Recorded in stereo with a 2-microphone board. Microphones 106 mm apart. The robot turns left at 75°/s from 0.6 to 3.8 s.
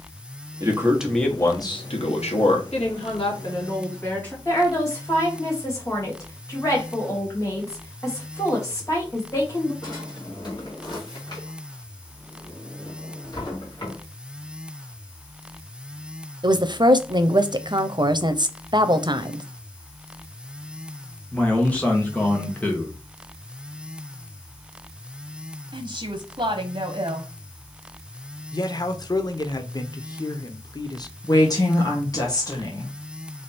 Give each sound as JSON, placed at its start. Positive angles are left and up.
{"t": 0.6, "sound": "a man speaking", "azimuth_deg": -145, "distance_m": 1.2}
{"t": 2.7, "sound": "a woman speaking", "azimuth_deg": 100, "distance_m": 2.5}
{"t": 4.5, "sound": "a woman speaking", "side_deg": 30, "distance_m": 2.0}
{"t": 9.8, "sound": "a drawer", "side_deg": 40, "distance_m": 2.0}
{"t": 16.4, "sound": "a woman speaking", "side_deg": -45, "distance_m": 0.6}
{"t": 21.3, "sound": "a man speaking", "side_deg": 15, "distance_m": 1.5}
{"t": 25.7, "sound": "a woman speaking", "side_deg": -60, "distance_m": 0.7}
{"t": 28.5, "sound": "a man speaking", "side_deg": 40, "distance_m": 0.7}
{"t": 31.2, "sound": "a woman speaking", "side_deg": 35, "distance_m": 1.4}